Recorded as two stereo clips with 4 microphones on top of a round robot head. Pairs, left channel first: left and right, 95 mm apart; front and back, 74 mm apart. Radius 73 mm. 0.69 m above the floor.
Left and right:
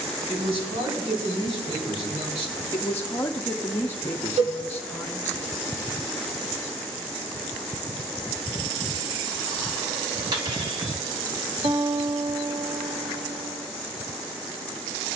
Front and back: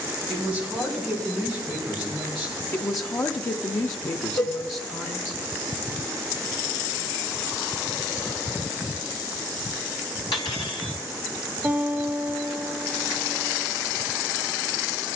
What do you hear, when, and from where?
0.3 s a woman speaking: 95° right, 5.5 m; by 2.6 s 90° right, 3.5 m
2.7 s a woman speaking: 30° left, 0.8 m
4.4 s a cowbell: 60° right, 1.8 m
10.3 s cutlery clinking: 40° right, 1.5 m
11.6 s a guitar: 105° right, 2.5 m